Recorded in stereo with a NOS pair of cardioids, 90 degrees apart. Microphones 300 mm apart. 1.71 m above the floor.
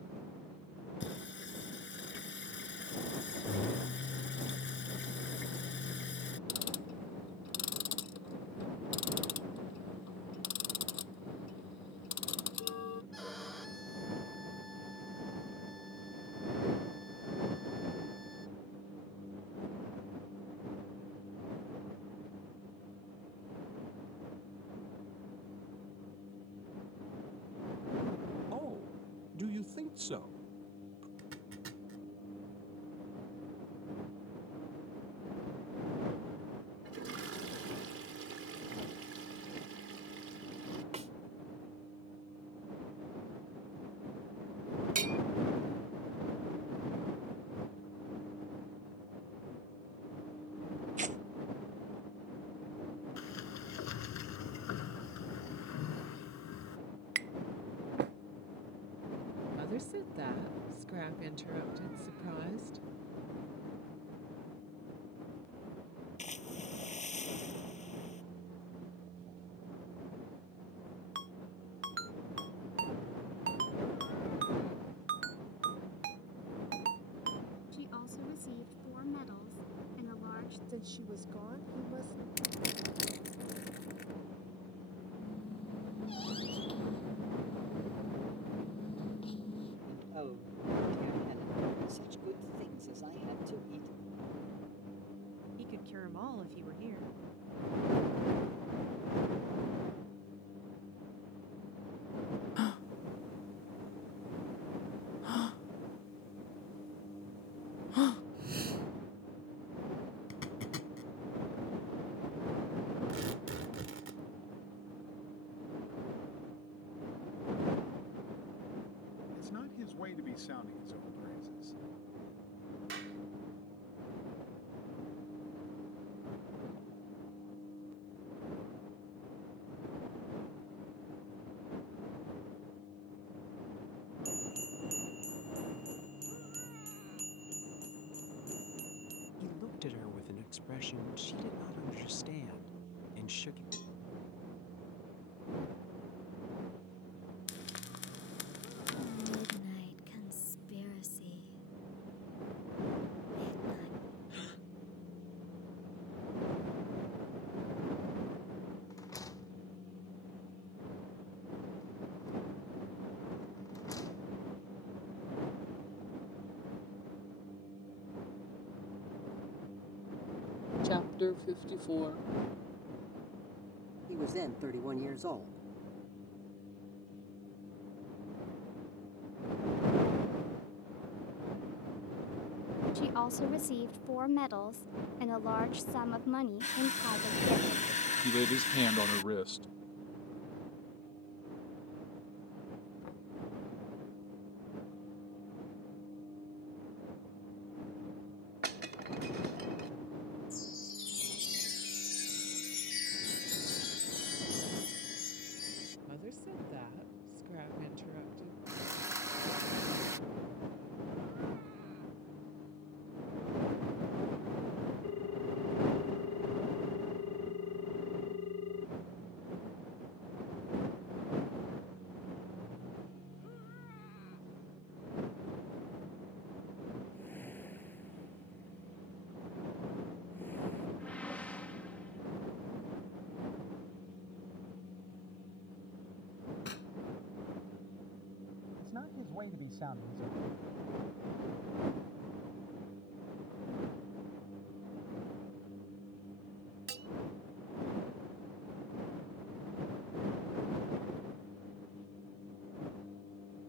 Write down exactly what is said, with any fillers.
Do you think so? Said that, Scrap interrupted, surprised. She also received four medals and a large... Since she was gone, he must... Oh, dear Helen, such good things as I had to eat. He could cure them all if he were here. Way to be sounding his own praises. He looked at her with an expression she did not understand and shook it. Chapter fifty-four. He was then thirty-one years old. She also received four medals and a large sum of money in private gifts. He laid his hand on her wrist. It's not his way to be sounding his own.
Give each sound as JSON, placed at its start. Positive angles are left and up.
{"t": 1.0, "sound": "singing", "azimuth_deg": 40}
{"t": 6.5, "sound": "ticking", "azimuth_deg": 60}
{"t": 13.1, "sound": "a violin", "azimuth_deg": 0}
{"t": 28.5, "sound": "a man speaking", "azimuth_deg": -20}
{"t": 31.2, "sound": "a zipper", "azimuth_deg": -45}
{"t": 36.9, "sound": "a toilet flushing", "azimuth_deg": -50}
{"t": 40.9, "sound": "a snare drum", "azimuth_deg": -25}
{"t": 45.0, "sound": "a bell", "azimuth_deg": -25}
{"t": 51.0, "sound": "tearing paper", "azimuth_deg": -25}
{"t": 53.2, "sound": "a sliding door", "azimuth_deg": 70}
{"t": 57.1, "sound": "tapping", "azimuth_deg": -35}
{"t": 59.5, "sound": "a woman speaking", "azimuth_deg": -35}
{"t": 66.2, "sound": "a splash", "azimuth_deg": 25}
{"t": 71.2, "sound": "a ringtone", "azimuth_deg": -40}
{"t": 77.7, "sound": "a woman speaking", "azimuth_deg": 40}
{"t": 80.7, "sound": "a woman speaking", "azimuth_deg": -15}
{"t": 82.4, "sound": "crushing", "azimuth_deg": 35}
{"t": 85.2, "sound": "a squeak", "azimuth_deg": 20}
{"t": 89.9, "sound": "a man speaking", "azimuth_deg": -25}
{"t": 95.6, "sound": "a woman speaking", "azimuth_deg": -55}
{"t": 102.6, "sound": "a gasp", "azimuth_deg": 65}
{"t": 108.3, "sound": "a whoosh", "azimuth_deg": -35}
{"t": 110.3, "sound": "a zipper", "azimuth_deg": 45}
{"t": 113.1, "sound": "tearing paper", "azimuth_deg": -45}
{"t": 119.3, "sound": "a man speaking", "azimuth_deg": 50}
{"t": 122.9, "sound": "a clap", "azimuth_deg": -40}
{"t": 134.2, "sound": "a bell", "azimuth_deg": -60}
{"t": 139.4, "sound": "a woman speaking", "azimuth_deg": 65}
{"t": 143.7, "sound": "a cowbell", "azimuth_deg": 25}
{"t": 147.5, "sound": "frying", "azimuth_deg": 40}
{"t": 149.0, "sound": "whispering", "azimuth_deg": 50}
{"t": 154.3, "sound": "a gasp", "azimuth_deg": 40}
{"t": 158.9, "sound": "a rattle", "azimuth_deg": 10}
{"t": 170.8, "sound": "a woman speaking", "azimuth_deg": 15}
{"t": 174.1, "sound": "a man speaking", "azimuth_deg": -10}
{"t": 182.9, "sound": "a woman speaking", "azimuth_deg": 65}
{"t": 186.6, "sound": "crushing", "azimuth_deg": 25}
{"t": 188.2, "sound": "a man speaking", "azimuth_deg": 20}
{"t": 193.0, "sound": "knocking", "azimuth_deg": 65}
{"t": 198.6, "sound": "breaking glass", "azimuth_deg": -35}
{"t": 200.5, "sound": "a chime", "azimuth_deg": 40}
{"t": 206.1, "sound": "a woman speaking", "azimuth_deg": -30}
{"t": 208.7, "sound": "sawing", "azimuth_deg": -10}
{"t": 215.0, "sound": "a ringtone", "azimuth_deg": 60}
{"t": 227.1, "sound": "a whoosh", "azimuth_deg": 5}
{"t": 231.0, "sound": "a whoosh", "azimuth_deg": 5}
{"t": 236.7, "sound": "knocking", "azimuth_deg": 35}
{"t": 238.8, "sound": "a man speaking", "azimuth_deg": -15}
{"t": 246.9, "sound": "a bell", "azimuth_deg": -35}